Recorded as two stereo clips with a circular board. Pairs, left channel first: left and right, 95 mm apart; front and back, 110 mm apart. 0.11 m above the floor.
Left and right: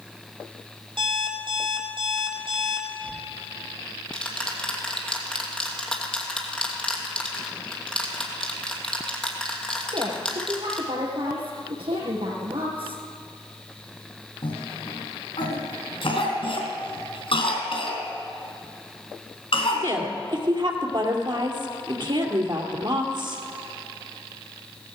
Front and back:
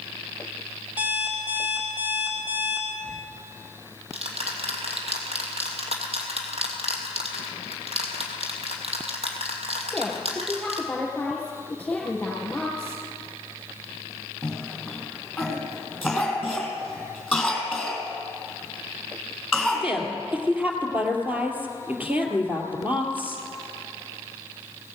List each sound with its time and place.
1.0 s an alarm clock: 105° right, 2.5 m
3.0 s ticking: 175° left, 2.5 m
9.8 s a woman speaking: 80° right, 5 m
14.4 s a cough: 95° left, 3.5 m
19.7 s a woman speaking: 105° right, 2.5 m